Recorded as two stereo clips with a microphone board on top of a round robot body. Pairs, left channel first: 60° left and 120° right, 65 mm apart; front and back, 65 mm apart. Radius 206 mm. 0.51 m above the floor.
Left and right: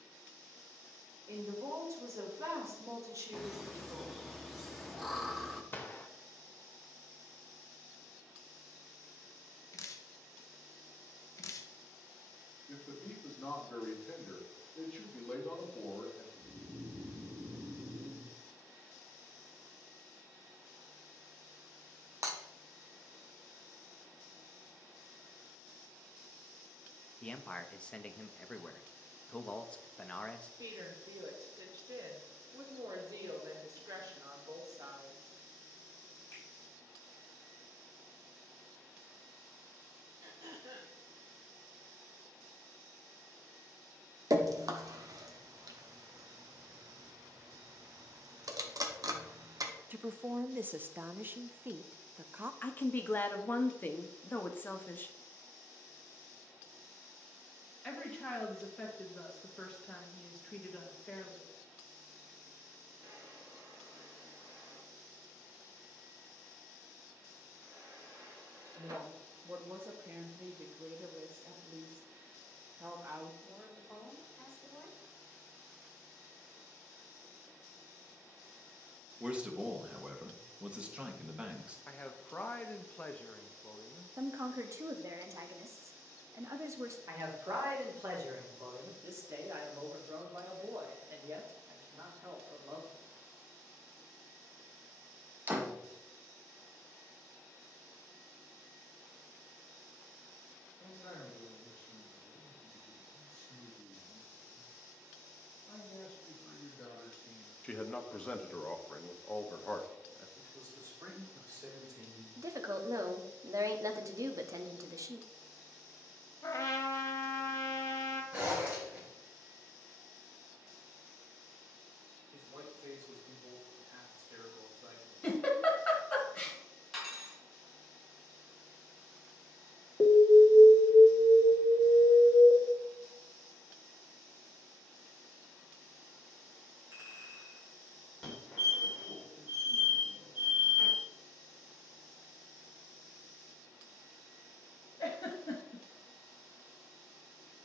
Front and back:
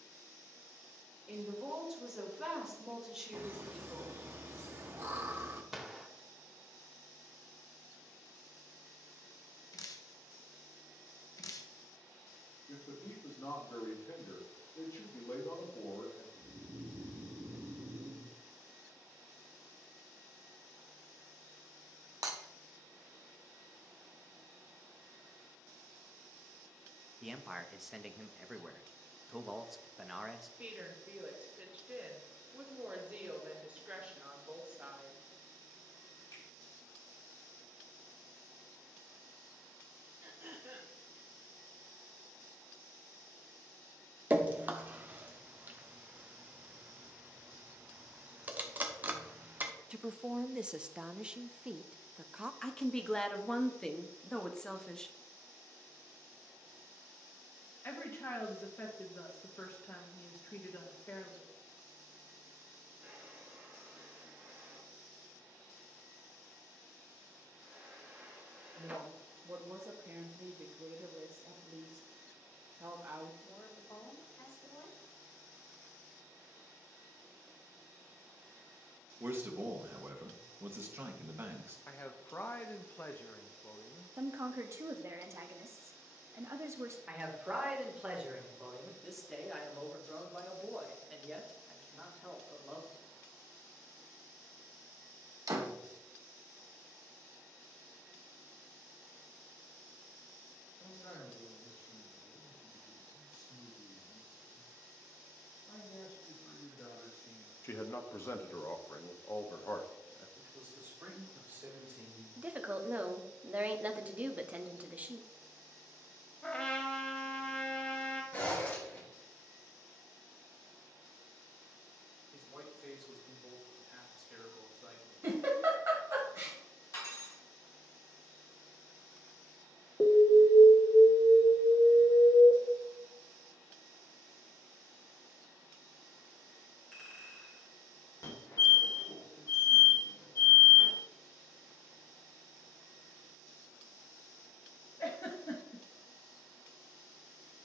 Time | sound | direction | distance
1.3 | a woman speaking | 100° right | 3 m
3.3 | laughter | 150° left | 1.4 m
5.7 | a gunshot | 95° left | 1.3 m
9.7 | dripping | 25° left | 0.6 m
12.7 | a man speaking | 10° right | 2.5 m
16.3 | snoring | 150° right | 1.9 m
22.2 | breaking glass | 155° right | 0.9 m
27.2 | a man speaking | 100° left | 0.9 m
30.6 | a woman speaking | 115° right | 1.9 m
36.3 | a finger snap | 10° left | 4 m
40.2 | throat clearing | 135° right | 2.5 m
44.3 | dripping | 120° right | 1.0 m
49.9 | a woman speaking | 120° right | 0.7 m
52.6 | a woman speaking | 70° left | 1.1 m
57.8 | a woman speaking | 15° right | 1.6 m
63.0 | a drawer | 115° right | 2.5 m
68.8 | a woman speaking | 155° right | 1.3 m
73.4 | a woman speaking | 15° right | 2.5 m
79.2 | a man speaking | 175° left | 1.5 m
81.9 | a man speaking | 15° left | 1.0 m
84.2 | a woman speaking | 145° right | 1.1 m
87.1 | a man speaking | 110° right | 2.5 m
89.0 | a man speaking | 85° right | 2 m
95.5 | a door slam | 175° right | 1.4 m
100.8 | a man speaking | 10° right | 2 m
107.6 | a man speaking | 5° right | 1.1 m
110.4 | a man speaking | 135° right | 3.5 m
112.4 | a woman speaking | 120° right | 1.1 m
116.4 | a trumpet | 70° left | 1.3 m
118.3 | a zipper | 55° right | 3.5 m
122.3 | a man speaking | 90° right | 3 m
125.2 | a giggle | 130° left | 1.3 m
126.9 | cutlery clinking | 30° right | 3 m
130.0 | an alarm | 10° left | 2 m
136.9 | a clink | 80° right | 3 m
138.2 | a fire alarm | 20° right | 3 m
145.0 | a giggle | 35° left | 0.8 m